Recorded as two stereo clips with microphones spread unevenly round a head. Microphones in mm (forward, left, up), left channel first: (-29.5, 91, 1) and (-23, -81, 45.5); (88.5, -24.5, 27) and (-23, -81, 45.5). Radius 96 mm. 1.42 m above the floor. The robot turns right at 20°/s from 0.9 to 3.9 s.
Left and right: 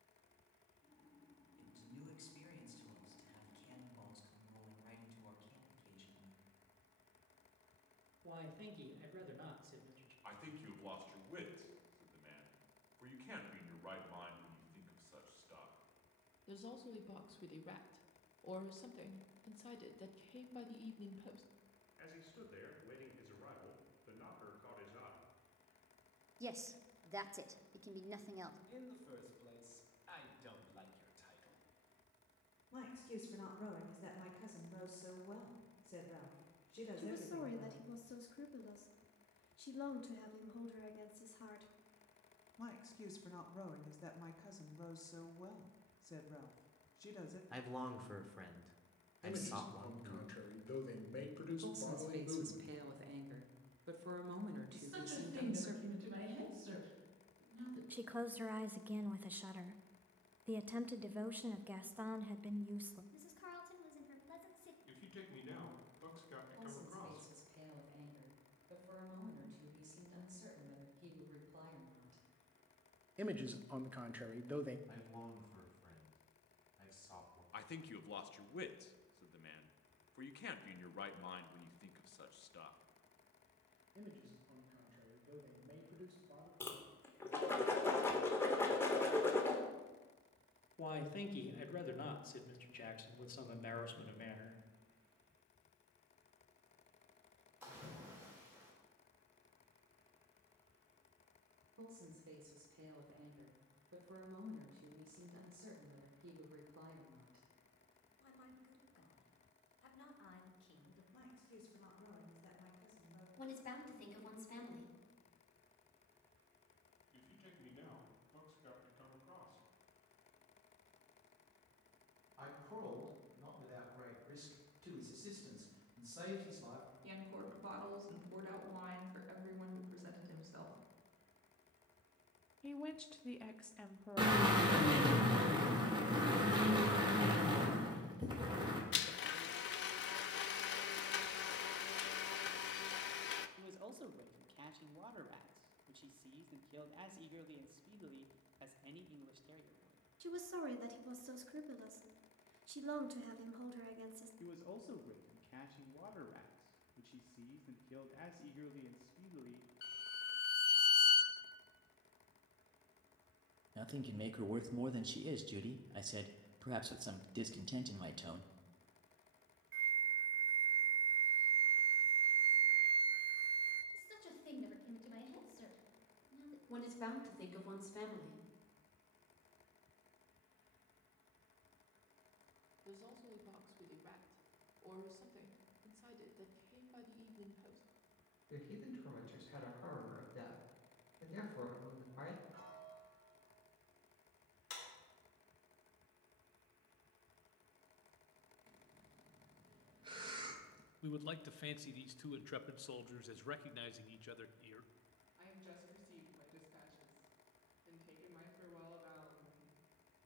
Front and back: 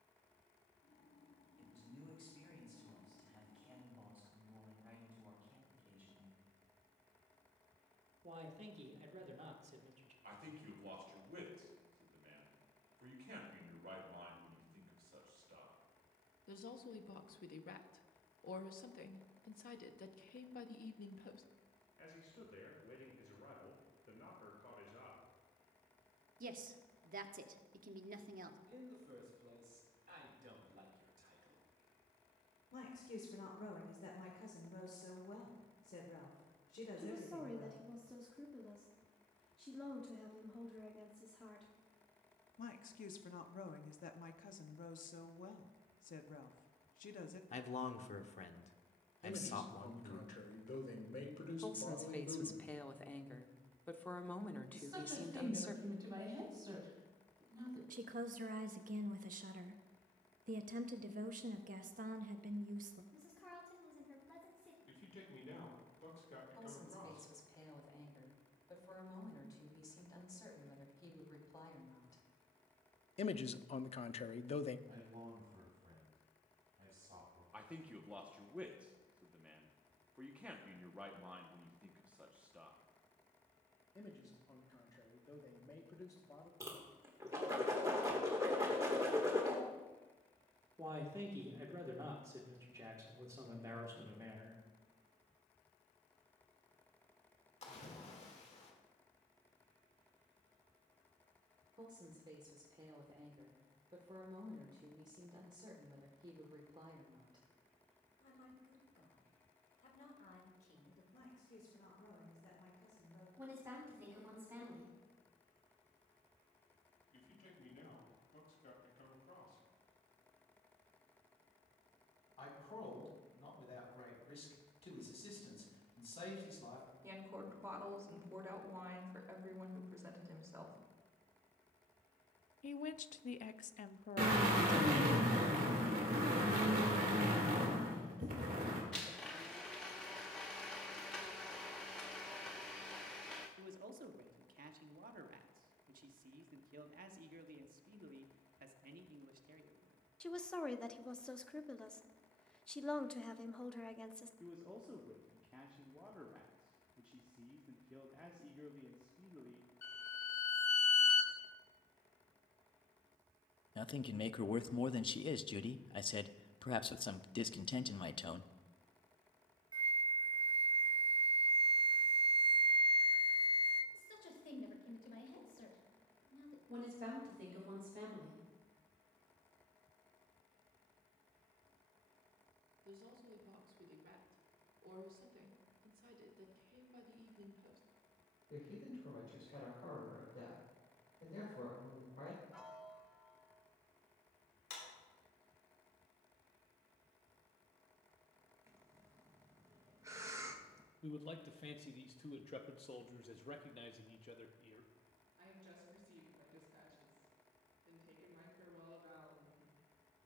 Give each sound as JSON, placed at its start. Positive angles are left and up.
{"t": 1.6, "sound": "a man speaking", "azimuth_deg": 80, "distance_m": 3.0}
{"t": 8.2, "sound": "a man speaking", "azimuth_deg": -120, "distance_m": 1.4}
{"t": 10.2, "sound": "a man speaking", "azimuth_deg": -165, "distance_m": 2.5}
{"t": 16.5, "sound": "a woman speaking", "azimuth_deg": 25, "distance_m": 0.8}
{"t": 22.0, "sound": "a man speaking", "azimuth_deg": 65, "distance_m": 1.5}
{"t": 26.4, "sound": "a woman speaking", "azimuth_deg": -165, "distance_m": 0.7}
{"t": 28.7, "sound": "a man speaking", "azimuth_deg": 170, "distance_m": 3.0}
{"t": 32.7, "sound": "a woman speaking", "azimuth_deg": 40, "distance_m": 1.2}
{"t": 37.0, "sound": "a woman speaking", "azimuth_deg": 110, "distance_m": 0.7}
{"t": 42.6, "sound": "a woman speaking", "azimuth_deg": 20, "distance_m": 0.6}
{"t": 47.5, "sound": "a man speaking", "azimuth_deg": 5, "distance_m": 1.0}
{"t": 49.2, "sound": "a man speaking", "azimuth_deg": 55, "distance_m": 1.5}
{"t": 51.6, "sound": "a woman speaking", "azimuth_deg": -50, "distance_m": 1.0}
{"t": 54.7, "sound": "a woman speaking", "azimuth_deg": -95, "distance_m": 4.0}
{"t": 57.9, "sound": "a woman speaking", "azimuth_deg": -160, "distance_m": 0.6}
{"t": 63.1, "sound": "a woman speaking", "azimuth_deg": 110, "distance_m": 1.8}
{"t": 64.8, "sound": "a man speaking", "azimuth_deg": 80, "distance_m": 1.7}
{"t": 66.5, "sound": "a woman speaking", "azimuth_deg": -35, "distance_m": 3.5}
{"t": 73.2, "sound": "a man speaking", "azimuth_deg": 0, "distance_m": 0.5}
{"t": 74.9, "sound": "a man speaking", "azimuth_deg": 165, "distance_m": 5.5}
{"t": 77.5, "sound": "a man speaking", "azimuth_deg": 125, "distance_m": 0.8}
{"t": 84.0, "sound": "a man speaking", "azimuth_deg": -40, "distance_m": 1.1}
{"t": 86.6, "sound": "a whoosh", "azimuth_deg": -175, "distance_m": 1.1}
{"t": 90.8, "sound": "a man speaking", "azimuth_deg": 135, "distance_m": 1.2}
{"t": 97.6, "sound": "a splash", "azimuth_deg": -5, "distance_m": 2.0}
{"t": 101.8, "sound": "a woman speaking", "azimuth_deg": -100, "distance_m": 1.3}
{"t": 108.2, "sound": "a woman speaking", "azimuth_deg": 70, "distance_m": 1.8}
{"t": 111.1, "sound": "a woman speaking", "azimuth_deg": 65, "distance_m": 1.9}
{"t": 113.4, "sound": "a woman speaking", "azimuth_deg": 130, "distance_m": 3.5}
{"t": 117.1, "sound": "a man speaking", "azimuth_deg": 35, "distance_m": 3.5}
{"t": 122.4, "sound": "a man speaking", "azimuth_deg": -10, "distance_m": 4.5}
{"t": 127.0, "sound": "a woman speaking", "azimuth_deg": -85, "distance_m": 2.5}
{"t": 132.6, "sound": "a woman speaking", "azimuth_deg": 10, "distance_m": 0.5}
{"t": 134.2, "sound": "a drill", "azimuth_deg": -155, "distance_m": 2.0}
{"t": 138.9, "sound": "a blender", "azimuth_deg": 110, "distance_m": 0.6}
{"t": 143.6, "sound": "a man speaking", "azimuth_deg": -150, "distance_m": 0.8}
{"t": 150.2, "sound": "a woman speaking", "azimuth_deg": -55, "distance_m": 0.8}
{"t": 154.4, "sound": "a man speaking", "azimuth_deg": 120, "distance_m": 0.7}
{"t": 159.8, "sound": "a violin", "azimuth_deg": 100, "distance_m": 0.8}
{"t": 163.8, "sound": "a man speaking", "azimuth_deg": -15, "distance_m": 0.5}
{"t": 169.7, "sound": "a flute", "azimuth_deg": -95, "distance_m": 0.6}
{"t": 173.9, "sound": "a woman speaking", "azimuth_deg": 50, "distance_m": 1.9}
{"t": 176.7, "sound": "a woman speaking", "azimuth_deg": 165, "distance_m": 2.0}
{"t": 182.8, "sound": "a woman speaking", "azimuth_deg": -165, "distance_m": 1.5}
{"t": 188.5, "sound": "a man speaking", "azimuth_deg": 70, "distance_m": 2.0}
{"t": 192.5, "sound": "a piano", "azimuth_deg": -65, "distance_m": 2.0}
{"t": 194.7, "sound": "a clap", "azimuth_deg": 45, "distance_m": 3.5}
{"t": 198.7, "sound": "breathing", "azimuth_deg": -110, "distance_m": 0.8}
{"t": 201.0, "sound": "a man speaking", "azimuth_deg": 90, "distance_m": 0.6}
{"t": 205.4, "sound": "a woman speaking", "azimuth_deg": -155, "distance_m": 4.5}